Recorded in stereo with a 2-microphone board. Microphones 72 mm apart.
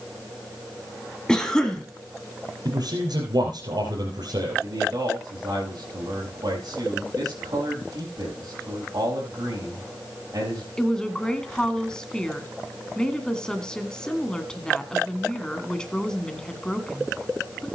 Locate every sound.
1.3 s a cough: 10° left (ahead or behind), 1.5 m
2.6 s a man speaking: 75° right (ahead or behind), 5 m
4.6 s a man speaking: 70° right (ahead or behind), 5.5 m
10.8 s a woman speaking: 10° left (ahead or behind), 1.9 m